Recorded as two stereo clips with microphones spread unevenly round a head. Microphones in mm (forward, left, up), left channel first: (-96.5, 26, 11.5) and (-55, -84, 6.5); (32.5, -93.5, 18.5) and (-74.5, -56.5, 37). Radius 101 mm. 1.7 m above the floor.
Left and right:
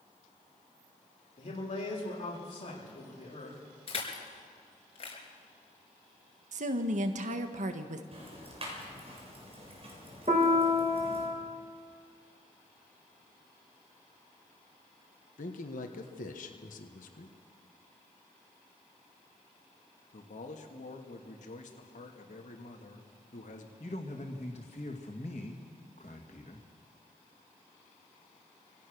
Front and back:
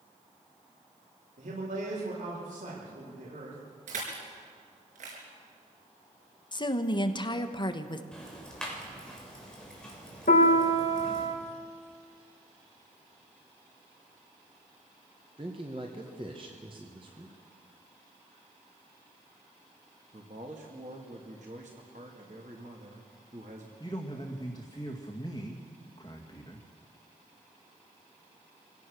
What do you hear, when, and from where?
1.4 s a man speaking: 145° left, 5 m
3.9 s crushing: 145° left, 5.5 m
6.5 s a woman speaking: 70° right, 1.4 m
8.1 s ticking: 105° right, 6.5 m
10.3 s a piano: 5° right, 2.5 m
15.4 s a man speaking: 95° left, 1.4 m
20.1 s a man speaking: 110° left, 2 m
23.8 s a man speaking: 55° left, 2.0 m